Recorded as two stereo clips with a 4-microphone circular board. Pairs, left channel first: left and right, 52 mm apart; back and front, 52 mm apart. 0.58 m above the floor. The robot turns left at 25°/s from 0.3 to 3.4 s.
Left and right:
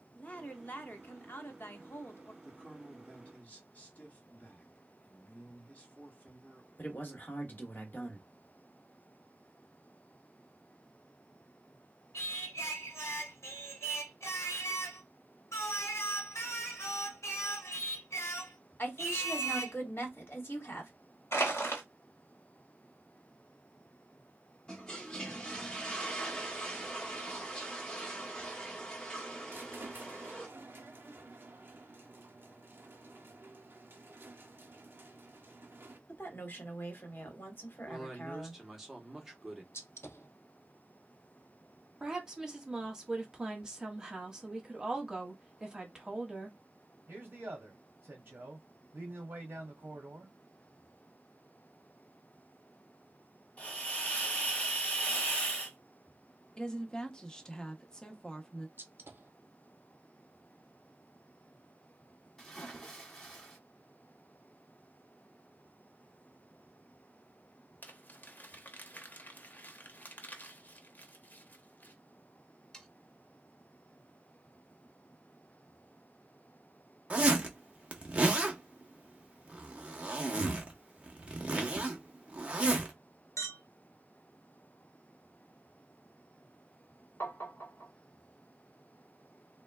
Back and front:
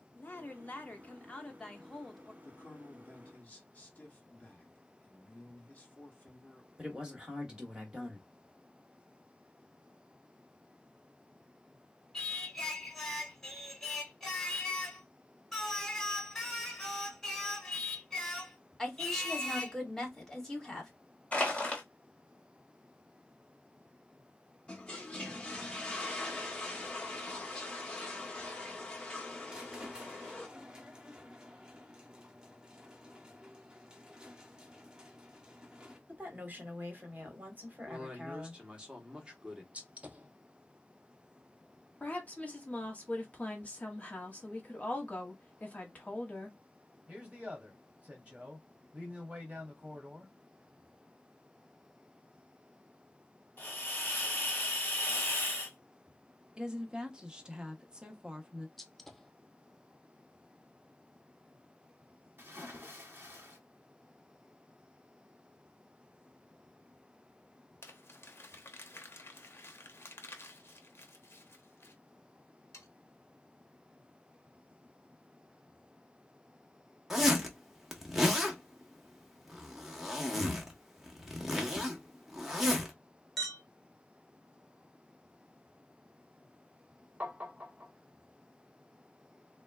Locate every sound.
0.2 s a woman speaking: 145° left, 0.9 m; by 2.3 s 90° left, 0.9 m
2.4 s a man speaking: 155° left, 1.5 m; by 6.7 s 130° left, 1.5 m
6.8 s a man speaking: 65° left, 1.2 m
12.1 s singing: 100° left, 1.3 m
18.8 s a woman speaking: 95° left, 1.7 m
21.3 s crushing: 120° left, 1.1 m
24.7 s a toilet flushing: 135° left, 1.3 m
29.5 s a squeak: 70° right, 0.7 m
36.1 s a woman speaking: 50° left, 1.2 m
37.9 s a man speaking: 20° right, 1.0 m
39.7 s a gunshot: 60° left, 0.6 m
42.0 s a woman speaking: 150° right, 1.0 m
47.1 s a man speaking: 60° right, 1.0 m
53.6 s a hiss: 145° left, 1.3 m
56.6 s a woman speaking: 40° left, 0.6 m
58.8 s a gunshot: 95° right, 0.5 m
62.4 s a splash: 15° left, 1.3 m
67.8 s crumpling: 145° left, 0.6 m
72.7 s sawing: 170° left, 0.8 m
77.1 s a zipper: 70° right, 0.8 m
83.4 s a clink: 95° left, 0.8 m
87.2 s tapping: 60° left, 1.1 m